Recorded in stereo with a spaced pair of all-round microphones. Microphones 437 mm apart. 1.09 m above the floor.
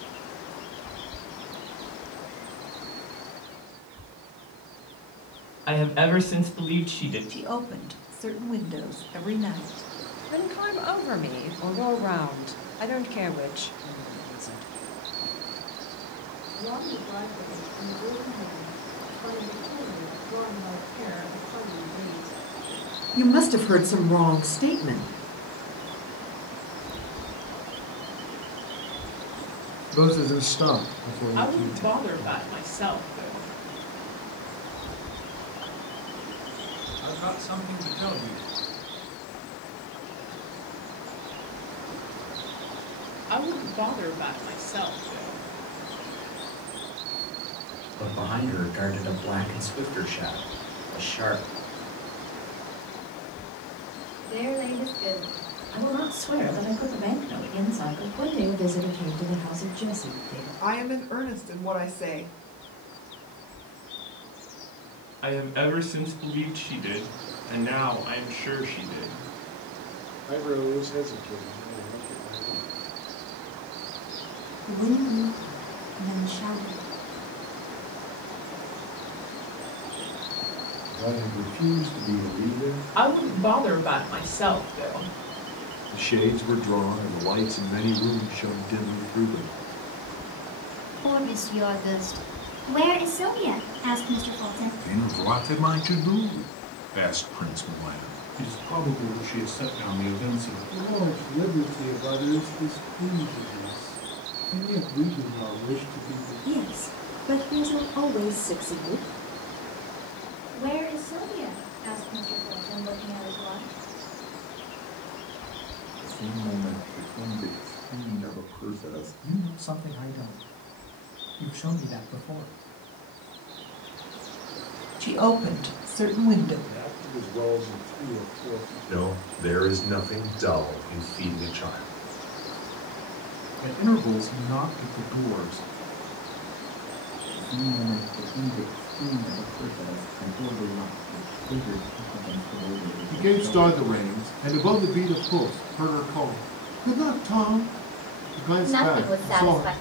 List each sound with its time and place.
5.7 s a woman speaking: 30° left (ahead or behind), 1.2 m
7.3 s a woman speaking: centre (ahead or behind), 1.0 m
10.3 s a woman speaking: 80° left, 0.5 m
16.6 s a woman speaking: 25° right (ahead or behind), 1.5 m
23.2 s a woman speaking: 30° left (ahead or behind), 0.6 m
29.9 s a man speaking: 45° left (ahead or behind), 0.5 m
31.4 s a woman speaking: 20° right (ahead or behind), 0.8 m
37.0 s a man speaking: 40° right (ahead or behind), 0.7 m
43.3 s a woman speaking: 20° right (ahead or behind), 0.6 m
48.0 s a man speaking: 35° right (ahead or behind), 2.5 m
54.2 s a woman speaking: 5° right (ahead or behind), 1.6 m
55.7 s a woman speaking: 25° right (ahead or behind), 2.5 m
58.2 s a woman speaking: 10° right (ahead or behind), 2.5 m
60.6 s a woman speaking: 15° left (ahead or behind), 0.9 m
65.2 s a woman speaking: 60° right (ahead or behind), 1.3 m
70.3 s a man speaking: centre (ahead or behind), 1.3 m
74.7 s a woman speaking: 45° right (ahead or behind), 1.6 m
80.9 s a man speaking: 20° right (ahead or behind), 1.2 m
83.0 s a woman speaking: 5° left (ahead or behind), 1.5 m
85.9 s a man speaking: 70° left (ahead or behind), 0.7 m
91.0 s a woman speaking: 60° left (ahead or behind), 0.5 m
92.7 s a woman speaking: 55° right (ahead or behind), 1.4 m
94.8 s a man speaking: 50° left (ahead or behind), 0.6 m
98.4 s a man speaking: 25° left (ahead or behind), 1.4 m
100.7 s a man speaking: 20° left (ahead or behind), 0.9 m
106.5 s a woman speaking: 40° right (ahead or behind), 2.5 m
110.5 s a woman speaking: 15° right (ahead or behind), 1.9 m
116.0 s a man speaking: 5° left (ahead or behind), 1.1 m
119.2 s a man speaking: 50° left (ahead or behind), 0.8 m
125.0 s a woman speaking: 50° right (ahead or behind), 1.3 m
126.7 s a man speaking: 35° right (ahead or behind), 1.6 m
128.9 s a man speaking: 30° right (ahead or behind), 2.5 m
133.6 s a man speaking: 50° left (ahead or behind), 0.8 m
137.4 s a man speaking: 20° left (ahead or behind), 0.8 m
143.1 s a man speaking: 50° right (ahead or behind), 1.2 m
148.6 s a woman speaking: 10° right (ahead or behind), 1.8 m